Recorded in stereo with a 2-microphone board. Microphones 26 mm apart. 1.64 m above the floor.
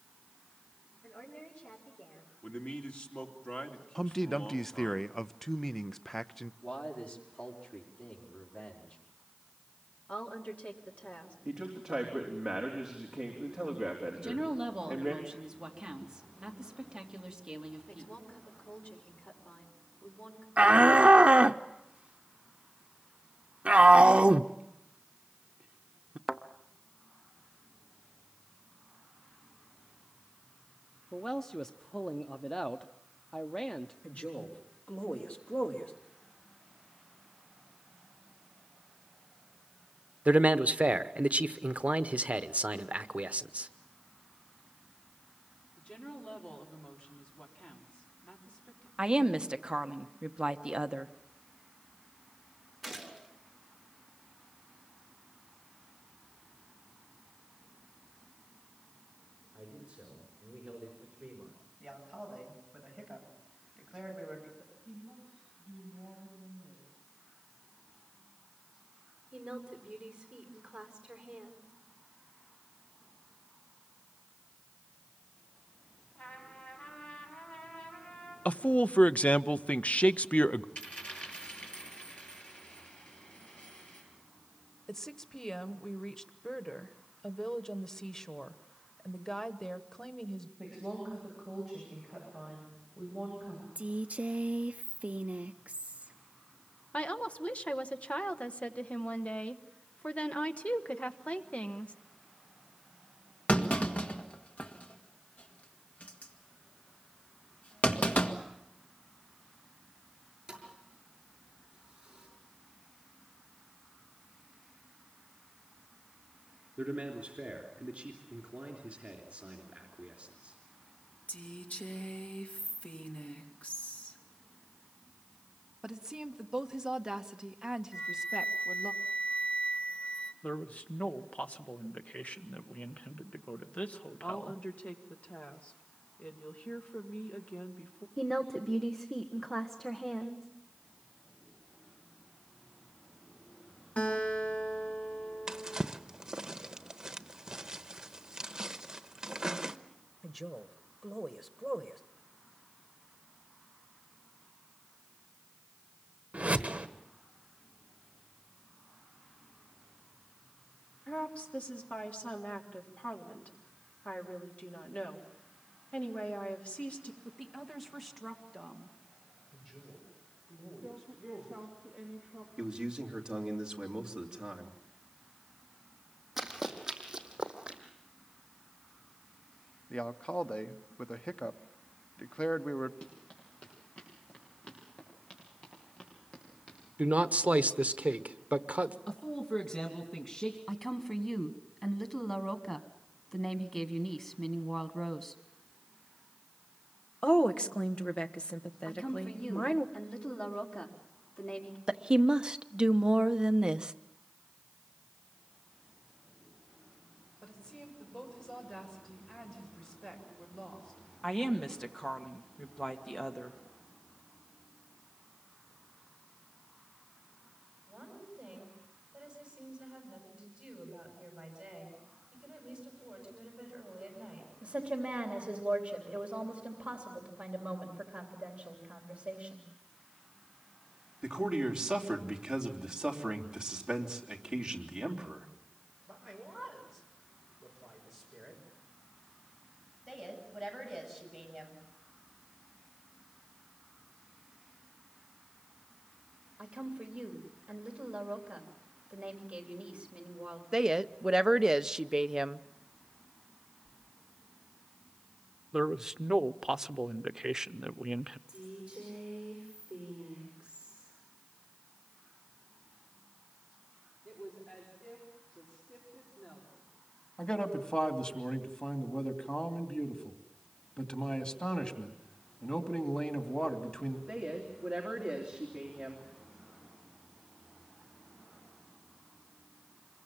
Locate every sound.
1.0 s a woman speaking: 80° left, 5 m
2.4 s a man speaking: 65° left (ahead or behind), 2.5 m
4.0 s a man speaking: 15° left (ahead or behind), 0.6 m
6.6 s a man speaking: 80° left, 5 m
10.1 s a woman speaking: 70° left (ahead or behind), 3 m
11.4 s a man speaking: 15° right (ahead or behind), 3.5 m
14.1 s a woman speaking: 30° right (ahead or behind), 3 m
17.9 s a woman speaking: 75° left (ahead or behind), 4.5 m
20.6 s a shout: 60° right (ahead or behind), 0.6 m
26.3 s a thud: 10° right (ahead or behind), 0.9 m
31.1 s a man speaking: 25° left (ahead or behind), 0.6 m
34.0 s a man speaking: 90° left, 3.5 m
40.2 s a man speaking: 75° right (ahead or behind), 0.9 m
45.8 s a woman speaking: 50° left (ahead or behind), 4 m
49.0 s a woman speaking: 40° right (ahead or behind), 0.9 m
52.8 s a gunshot: centre (ahead or behind), 3 m
59.5 s a man speaking: 40° right (ahead or behind), 5 m
61.8 s a man speaking: 5° right (ahead or behind), 8.5 m
64.6 s a woman speaking: 60° left (ahead or behind), 8.5 m
69.3 s a woman speaking: 35° right (ahead or behind), 5.5 m
76.2 s a trumpet: 65° left (ahead or behind), 5.5 m
78.5 s a man speaking: 70° left (ahead or behind), 0.6 m
80.8 s a dropped coin: 60° left (ahead or behind), 7.5 m
84.9 s a woman speaking: 20° left (ahead or behind), 1.1 m
90.6 s a woman speaking: 5° left (ahead or behind), 9 m
93.8 s a woman speaking: 75° right (ahead or behind), 0.6 m
96.9 s a woman speaking: 65° left (ahead or behind), 1.1 m
103.5 s a clunk: 80° left, 1.8 m
110.5 s a thud: 25° right (ahead or behind), 6 m
116.8 s a man speaking: 65° right (ahead or behind), 3 m
121.3 s a woman speaking: 75° left (ahead or behind), 3 m
125.8 s a woman speaking: 25° right (ahead or behind), 1.4 m
127.9 s a flute: 65° left (ahead or behind), 0.6 m
130.4 s a man speaking: 75° left (ahead or behind), 1.4 m
134.2 s a woman speaking: 85° left, 2 m
138.2 s a woman speaking: 15° left (ahead or behind), 1.4 m
144.0 s a guitar: 75° left (ahead or behind), 4.5 m
145.5 s a drawer: 30° right (ahead or behind), 0.9 m
150.2 s a man speaking: 5° left (ahead or behind), 1.0 m
156.3 s a whoosh: 70° right (ahead or behind), 1.3 m
161.1 s a woman speaking: 70° left (ahead or behind), 3.5 m
167.2 s a woman speaking: 5° left (ahead or behind), 1.9 m
169.5 s a man speaking: 15° left (ahead or behind), 7 m
170.8 s a woman speaking: 25° right (ahead or behind), 3 m
172.6 s a man speaking: 30° right (ahead or behind), 2.5 m
176.4 s running footsteps: 10° right (ahead or behind), 3 m; by 177.8 s 45° right (ahead or behind), 3 m
179.9 s a man speaking: 45° left (ahead or behind), 0.9 m
183.0 s running footsteps: 60° left (ahead or behind), 7.5 m; by 186.8 s 45° left (ahead or behind), 8 m
187.0 s a man speaking: 75° right (ahead or behind), 1.0 m
189.1 s a man speaking: 35° left (ahead or behind), 2.5 m
190.7 s a woman speaking: 25° left (ahead or behind), 1.4 m
197.2 s a woman speaking: 45° left (ahead or behind), 1.2 m
198.8 s a woman speaking: 75° left (ahead or behind), 4 m
201.9 s a woman speaking: 35° right (ahead or behind), 0.9 m
207.4 s a woman speaking: 25° left (ahead or behind), 7.5 m
211.2 s a woman speaking: 20° left (ahead or behind), 1.9 m
217.9 s a woman speaking: 35° right (ahead or behind), 8.5 m
224.6 s a woman speaking: 50° right (ahead or behind), 3 m
231.2 s a man speaking: 30° right (ahead or behind), 3.5 m
236.1 s a man speaking: 5° left (ahead or behind), 6.5 m
240.1 s a woman speaking: 5° left (ahead or behind), 8 m
246.6 s a woman speaking: 50° right (ahead or behind), 3.5 m
250.7 s a woman speaking: 25° right (ahead or behind), 0.6 m
253.8 s a sliding door: 35° left (ahead or behind), 3 m
255.7 s a man speaking: 20° right (ahead or behind), 0.6 m
258.5 s a woman speaking: 35° right (ahead or behind), 6 m
264.2 s a woman speaking: 40° left (ahead or behind), 4.5 m
267.4 s a man speaking: 45° left (ahead or behind), 2.5 m
274.3 s a woman speaking: 35° right (ahead or behind), 3 m